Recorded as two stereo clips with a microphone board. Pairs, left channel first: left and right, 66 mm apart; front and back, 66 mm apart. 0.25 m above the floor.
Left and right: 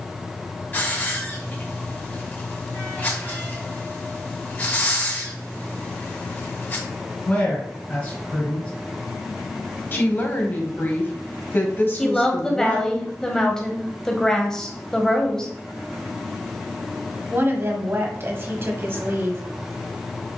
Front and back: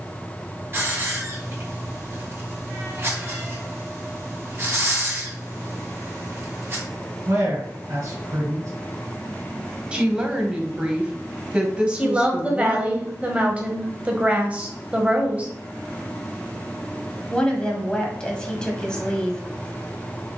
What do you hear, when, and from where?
0.7 s a hiss: 140° left, 2 m
7.3 s a man speaking: 150° left, 2.0 m
9.9 s a woman speaking: 115° left, 1.1 m
12.0 s a woman speaking: 155° left, 1.0 m
17.3 s a woman speaking: 70° right, 1.1 m